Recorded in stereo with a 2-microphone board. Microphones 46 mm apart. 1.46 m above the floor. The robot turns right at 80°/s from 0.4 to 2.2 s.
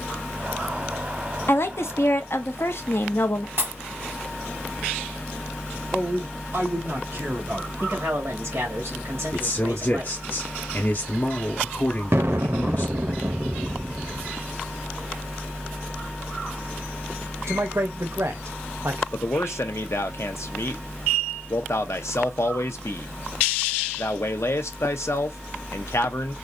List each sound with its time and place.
1.5 s a woman speaking: 55° left, 0.7 m; by 3.5 s 115° left, 0.7 m
3.6 s a pop: 50° right (ahead or behind), 2 m
5.9 s a man speaking: 45° right (ahead or behind), 1.6 m
7.8 s a man speaking: 75° right (ahead or behind), 1.6 m
9.3 s a man speaking: 35° left (ahead or behind), 1.0 m
12.1 s an explosion: 65° right (ahead or behind), 0.6 m
17.5 s a man speaking: 80° right, 0.7 m
19.1 s a man speaking: 80° left, 0.7 m